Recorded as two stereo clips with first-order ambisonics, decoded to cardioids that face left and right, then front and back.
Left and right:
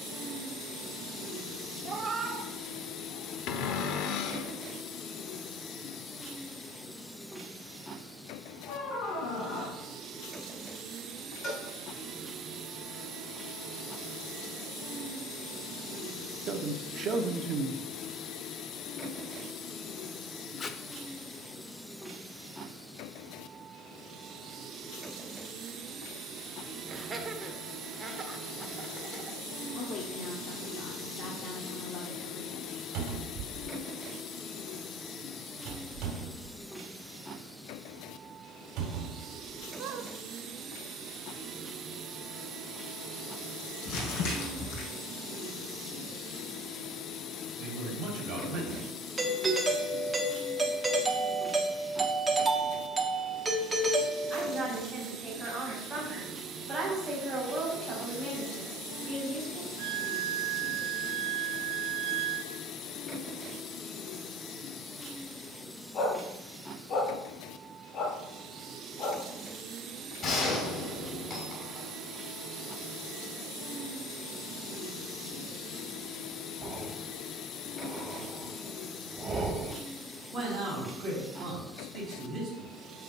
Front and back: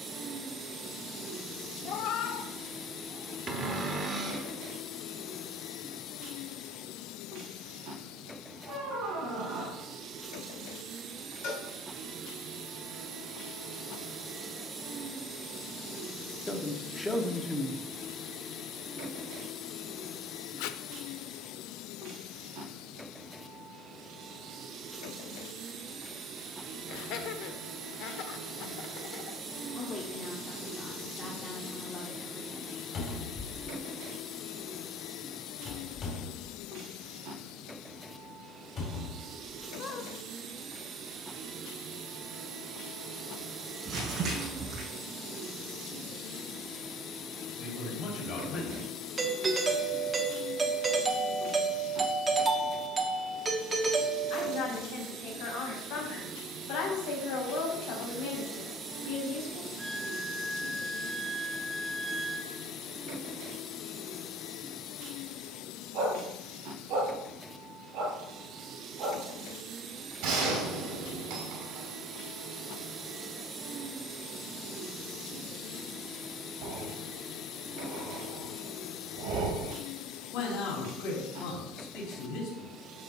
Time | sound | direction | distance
1.9 | a cat meowing | 30° right | 0.5 m
3.5 | a cupboard door | 115° left | 0.9 m
8.6 | a squeak | 125° left | 4 m
11.4 | a cowbell | 30° left | 3 m
16.5 | a man speaking | 80° right | 1.0 m
20.6 | tape being pulled | 15° left | 0.6 m
26.9 | laughter | 20° right | 1.4 m
29.8 | a woman speaking | 65° left | 1.6 m
32.9 | a cupboard door | 60° right | 2 m
39.8 | a squeak | 60° right | 1.3 m
43.9 | crumpling | 115° left | 6 m
47.6 | a man speaking | 45° right | 3 m
49.2 | a doorbell | 140° right | 1.0 m
54.3 | a woman speaking | 15° right | 4 m
59.8 | a violin | 90° right | 1.2 m
65.9 | a dog barking | 150° left | 5.5 m
70.2 | a gunshot | 155° left | 4.5 m
76.6 | breathing | 160° right | 1.5 m
80.3 | a man speaking | 25° right | 5 m